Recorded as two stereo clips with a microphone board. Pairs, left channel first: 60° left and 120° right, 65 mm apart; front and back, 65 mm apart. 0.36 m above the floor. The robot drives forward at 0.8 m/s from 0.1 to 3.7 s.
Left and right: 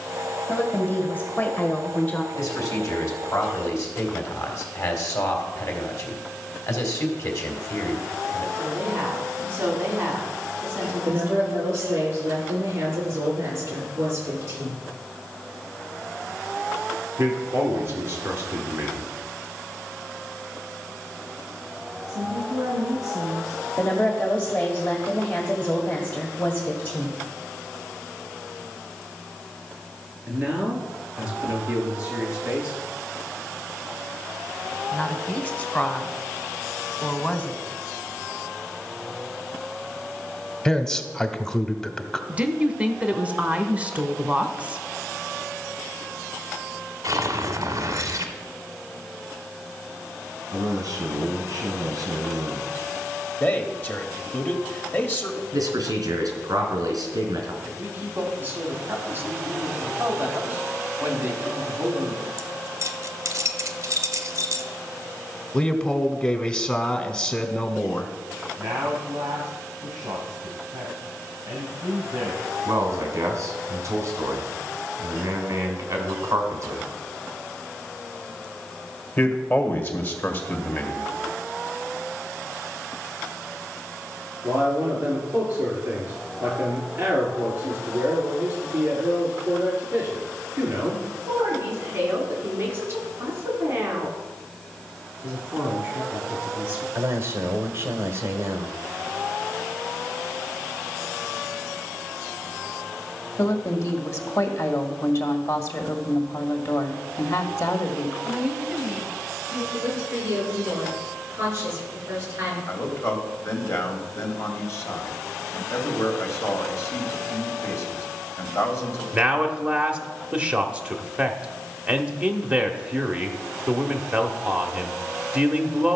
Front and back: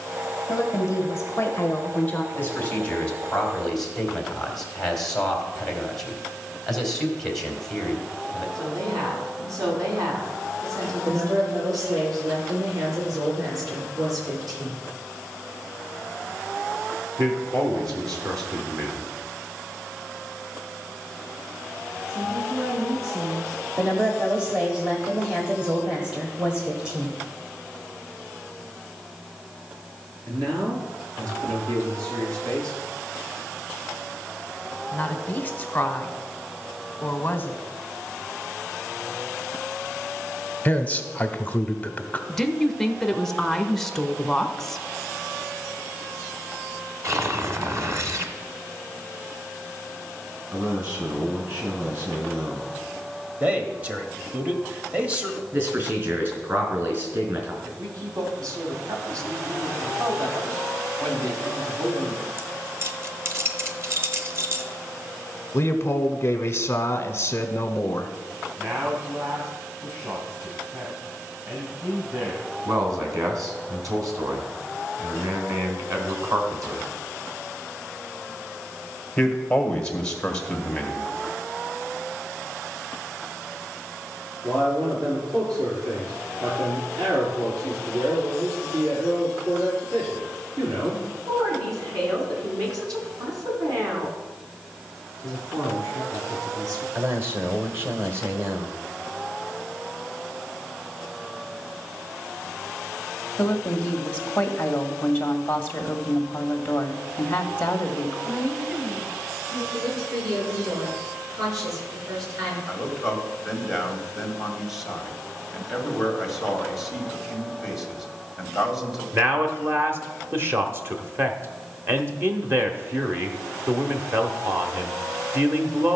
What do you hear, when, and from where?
0.5 s a woman speaking: 10° left, 2 m; by 2.2 s 35° left, 1.2 m
2.3 s a man speaking: 50° left, 2.5 m; by 8.4 s 80° left, 2 m
8.6 s a woman speaking: straight behind, 3.5 m
11.1 s a woman speaking: 165° right, 6 m
17.2 s a man speaking: 175° right, 4 m
22.1 s a woman speaking: 135° right, 4 m
23.8 s a woman speaking: 110° left, 1.4 m
30.3 s a man speaking: 165° left, 4 m
34.9 s a woman speaking: 30° left, 1.2 m
40.6 s a man speaking: straight ahead, 0.8 m
42.3 s a woman speaking: 75° right, 0.9 m
47.0 s a whoosh: 140° right, 1.0 m
50.5 s a man speaking: 140° right, 3.5 m
53.4 s a man speaking: 115° left, 1.5 m
55.5 s a man speaking: 140° right, 4.5 m
57.6 s a man speaking: 175° right, 2.5 m
62.4 s keys jangling: 140° right, 1.0 m
65.5 s a man speaking: 10° left, 1.0 m
68.6 s a man speaking: 140° right, 3 m
72.7 s a man speaking: 155° right, 2.5 m
79.2 s a man speaking: 60° left, 1.5 m
84.4 s a man speaking: straight behind, 5 m
91.3 s a woman speaking: 175° right, 3.5 m
95.2 s a woman speaking: 175° left, 3 m
97.0 s a man speaking: 150° right, 1.2 m
103.4 s a woman speaking: 55° left, 1.5 m
108.2 s a woman speaking: 165° left, 2 m
109.7 s a woman speaking: 170° right, 5.5 m
112.7 s a man speaking: 95° left, 1.8 m
119.1 s a man speaking: straight behind, 1.1 m